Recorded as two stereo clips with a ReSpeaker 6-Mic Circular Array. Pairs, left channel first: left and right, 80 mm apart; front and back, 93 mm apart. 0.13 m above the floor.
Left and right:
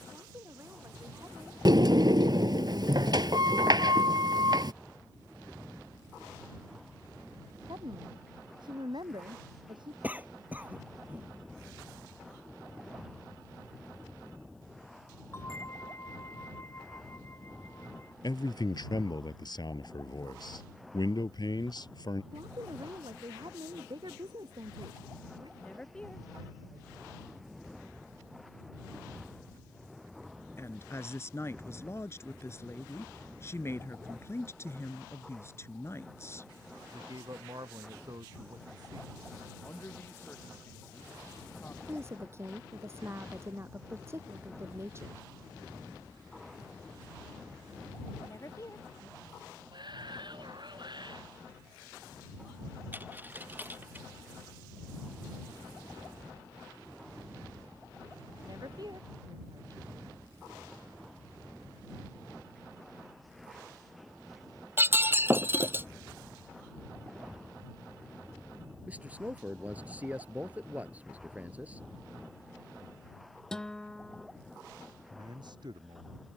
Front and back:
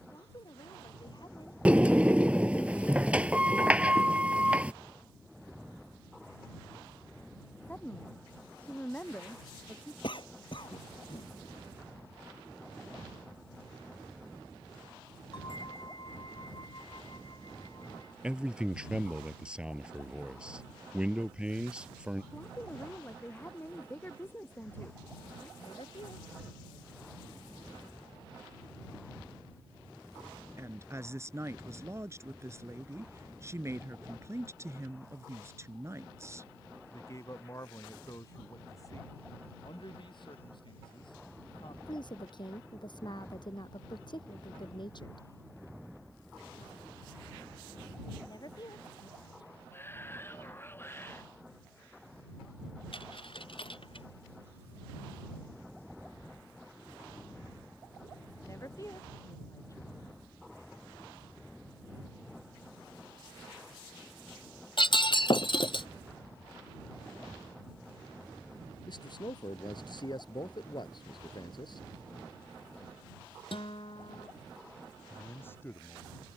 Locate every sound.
0.1 s a woman speaking: 40° right
1.6 s a sliding door: 105° right
7.7 s a woman speaking: 75° right
10.0 s a cough: 20° right
15.3 s a bell: 35° left
18.2 s a man speaking: 100° left
22.3 s a woman speaking: 70° right
25.6 s a woman speaking: 15° left
30.6 s a woman speaking: 130° left
36.9 s a man speaking: 55° right
39.6 s a man speaking: 30° left
41.9 s a woman speaking: 35° right
48.3 s a woman speaking: 40° left
49.7 s a shout: 65° right
52.9 s a dropped coin: 25° right
58.4 s a woman speaking: 55° right
64.8 s breaking glass: 30° right
68.9 s a man speaking: 20° right
73.5 s a guitar: 10° left
75.1 s a man speaking: 65° right